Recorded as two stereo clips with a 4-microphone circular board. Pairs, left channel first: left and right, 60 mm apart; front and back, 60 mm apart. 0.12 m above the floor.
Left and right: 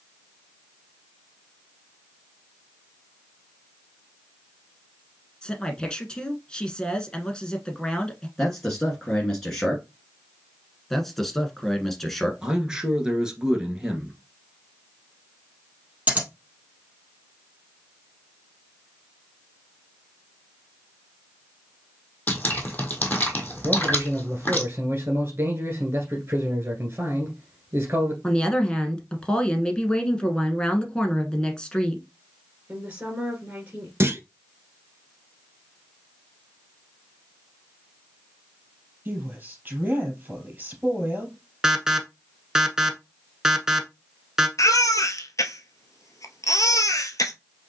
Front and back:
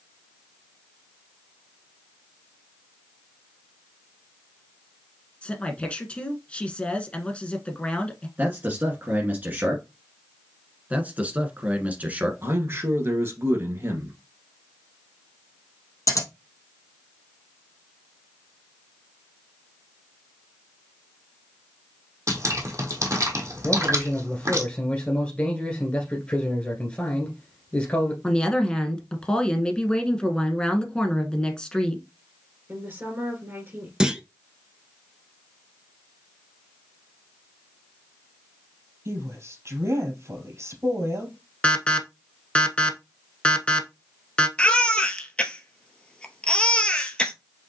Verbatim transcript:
Sent my picture to, she says, and looks as if the ground... That's the stuff, cried Mister Sharp. That's the stuff, cried Mister Sharp. I'm sure there is good in him. One division of the force in which the most dangerous and desperate prisoners are confined is called... On the other hand, Apollyon may be waiting for one round the corner of the next street. In the summer of nineteen... He was dreadfully spoiled.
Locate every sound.
5.4 s a man speaking: 35° left, 1.1 m
8.4 s a man speaking: 160° left, 1.5 m
10.9 s a man speaking: 170° left, 1.1 m
12.4 s a man speaking: 165° right, 1.5 m
16.1 s scissors: 25° right, 2 m
22.3 s dripping: 155° left, 1.5 m
23.6 s a man speaking: 60° right, 1.5 m
28.2 s a woman speaking: 45° left, 1.0 m
32.7 s a woman speaking: 145° right, 2.5 m
34.0 s a clunk: 105° right, 0.7 m
39.0 s a woman speaking: 150° right, 3 m
41.6 s an alarm: 25° right, 0.8 m
44.6 s a baby crying: 70° left, 0.8 m